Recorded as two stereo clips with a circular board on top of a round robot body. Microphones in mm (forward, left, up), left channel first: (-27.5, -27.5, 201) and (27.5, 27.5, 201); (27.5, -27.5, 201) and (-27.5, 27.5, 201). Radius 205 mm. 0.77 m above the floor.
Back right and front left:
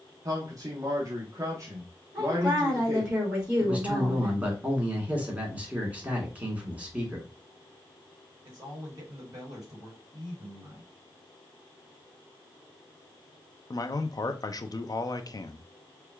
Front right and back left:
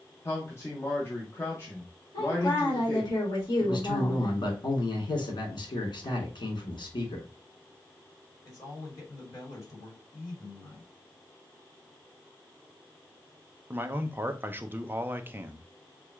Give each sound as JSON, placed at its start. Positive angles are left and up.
{"t": 0.2, "sound": "a man speaking", "azimuth_deg": 5, "distance_m": 1.2}
{"t": 2.1, "sound": "a woman speaking", "azimuth_deg": -10, "distance_m": 2.0}
{"t": 3.6, "sound": "a man speaking", "azimuth_deg": -25, "distance_m": 2.0}
{"t": 8.4, "sound": "a man speaking", "azimuth_deg": 5, "distance_m": 2.5}
{"t": 13.7, "sound": "a man speaking", "azimuth_deg": -165, "distance_m": 0.8}